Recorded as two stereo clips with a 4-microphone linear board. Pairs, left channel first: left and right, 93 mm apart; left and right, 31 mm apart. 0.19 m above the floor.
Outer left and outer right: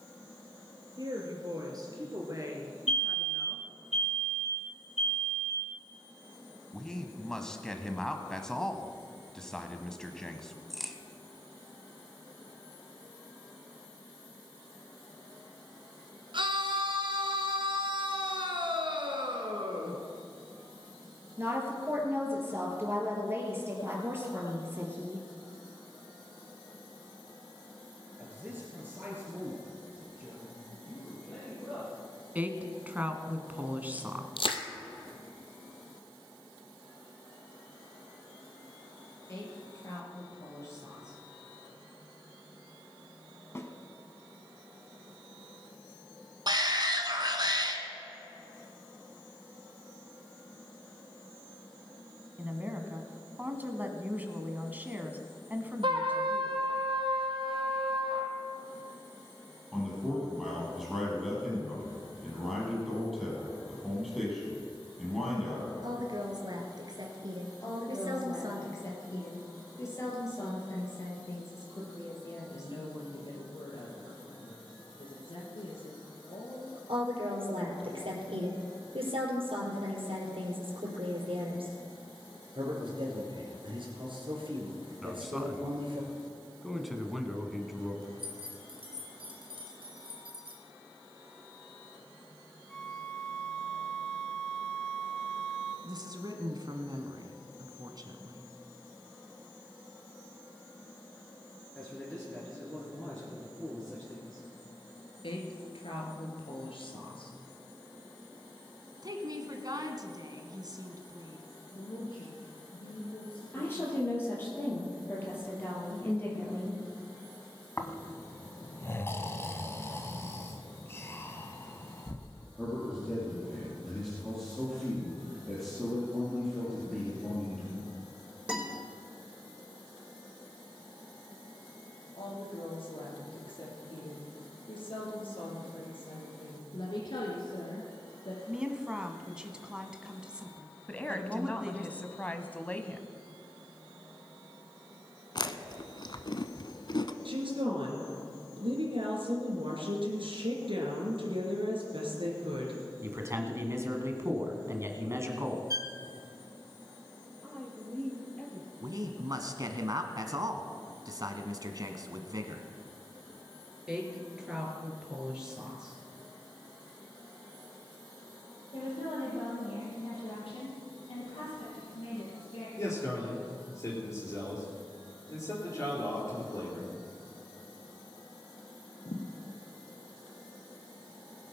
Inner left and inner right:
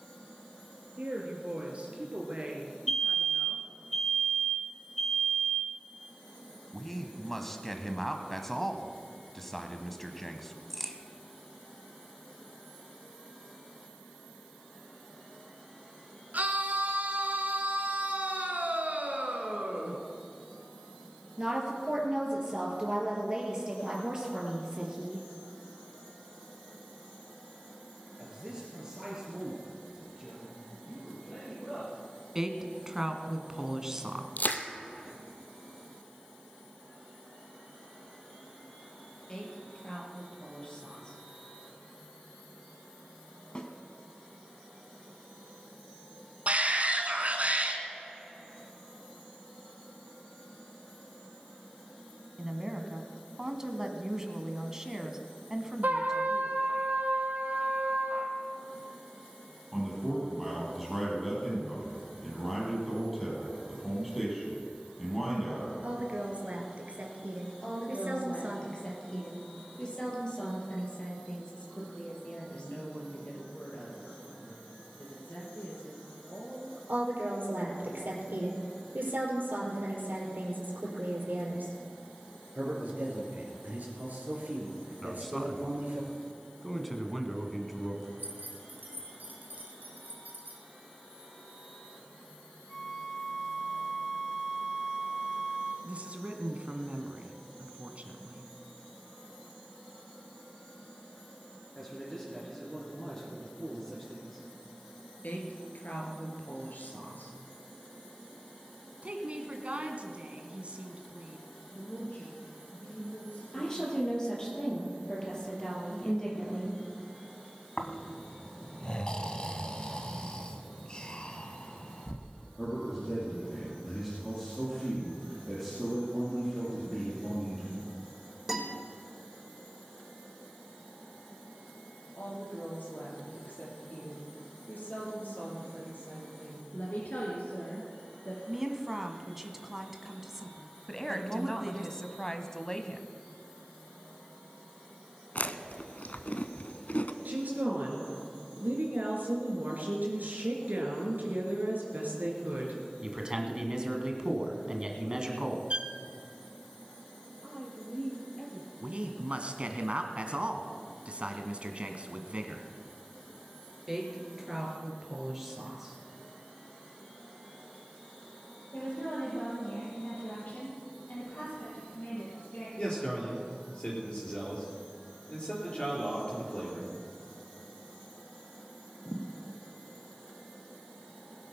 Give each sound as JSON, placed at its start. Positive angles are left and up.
{"t": 1.0, "sound": "a woman speaking", "side_deg": -50, "distance_m": 3.5}
{"t": 2.9, "sound": "a fire alarm", "side_deg": -5, "distance_m": 5.0}
{"t": 6.7, "sound": "a man speaking", "side_deg": 5, "distance_m": 1.0}
{"t": 10.7, "sound": "a crack", "side_deg": 0, "distance_m": 1.2}
{"t": 16.3, "sound": "a scream", "side_deg": -60, "distance_m": 2.0}
{"t": 21.4, "sound": "a woman speaking", "side_deg": -25, "distance_m": 4.0}
{"t": 28.2, "sound": "a man speaking", "side_deg": -20, "distance_m": 3.0}
{"t": 30.8, "sound": "a man speaking", "side_deg": 15, "distance_m": 6.0}
{"t": 32.4, "sound": "a woman speaking", "side_deg": -15, "distance_m": 1.5}
{"t": 34.4, "sound": "crushing", "side_deg": 70, "distance_m": 1.2}
{"t": 39.3, "sound": "a woman speaking", "side_deg": 30, "distance_m": 5.0}
{"t": 43.5, "sound": "a snare drum", "side_deg": 30, "distance_m": 1.3}
{"t": 46.5, "sound": "a shout", "side_deg": -50, "distance_m": 1.6}
{"t": 52.4, "sound": "a woman speaking", "side_deg": -20, "distance_m": 1.4}
{"t": 55.8, "sound": "a trumpet", "side_deg": -65, "distance_m": 1.8}
{"t": 59.7, "sound": "a man speaking", "side_deg": 0, "distance_m": 5.5}
{"t": 65.8, "sound": "a woman speaking", "side_deg": -50, "distance_m": 2.5}
{"t": 67.6, "sound": "a woman speaking", "side_deg": 30, "distance_m": 5.0}
{"t": 72.5, "sound": "a woman speaking", "side_deg": 65, "distance_m": 4.0}
{"t": 76.9, "sound": "a woman speaking", "side_deg": -75, "distance_m": 4.5}
{"t": 82.5, "sound": "a man speaking", "side_deg": -60, "distance_m": 4.5}
{"t": 85.0, "sound": "a man speaking", "side_deg": 0, "distance_m": 1.7}
{"t": 88.2, "sound": "keys jangling", "side_deg": -70, "distance_m": 1.9}
{"t": 92.7, "sound": "a flute", "side_deg": 10, "distance_m": 1.6}
{"t": 95.8, "sound": "a woman speaking", "side_deg": -45, "distance_m": 1.5}
{"t": 101.8, "sound": "a man speaking", "side_deg": 5, "distance_m": 3.0}
{"t": 105.2, "sound": "a woman speaking", "side_deg": 70, "distance_m": 3.0}
{"t": 109.0, "sound": "a woman speaking", "side_deg": -45, "distance_m": 1.7}
{"t": 111.7, "sound": "a woman speaking", "side_deg": 60, "distance_m": 3.0}
{"t": 113.5, "sound": "a woman speaking", "side_deg": 25, "distance_m": 4.5}
{"t": 117.8, "sound": "snoring", "side_deg": 30, "distance_m": 1.2}
{"t": 122.6, "sound": "a man speaking", "side_deg": 5, "distance_m": 5.0}
{"t": 128.5, "sound": "a guitar", "side_deg": -10, "distance_m": 5.0}
{"t": 132.2, "sound": "a woman speaking", "side_deg": 65, "distance_m": 5.5}
{"t": 136.7, "sound": "a woman speaking", "side_deg": 60, "distance_m": 2.5}
{"t": 138.5, "sound": "a woman speaking", "side_deg": -10, "distance_m": 1.3}
{"t": 140.9, "sound": "a woman speaking", "side_deg": 15, "distance_m": 1.0}
{"t": 145.3, "sound": "chewing", "side_deg": 55, "distance_m": 0.7}
{"t": 147.2, "sound": "a woman speaking", "side_deg": -65, "distance_m": 3.5}
{"t": 153.0, "sound": "a man speaking", "side_deg": -30, "distance_m": 1.7}
{"t": 155.7, "sound": "a violin", "side_deg": -35, "distance_m": 0.9}
{"t": 157.4, "sound": "a woman speaking", "side_deg": 10, "distance_m": 3.5}
{"t": 158.8, "sound": "a man speaking", "side_deg": -40, "distance_m": 1.3}
{"t": 163.9, "sound": "a woman speaking", "side_deg": -10, "distance_m": 4.0}
{"t": 168.7, "sound": "a woman speaking", "side_deg": 75, "distance_m": 5.0}
{"t": 172.8, "sound": "a man speaking", "side_deg": 30, "distance_m": 4.0}
{"t": 179.1, "sound": "a thud", "side_deg": 85, "distance_m": 2.0}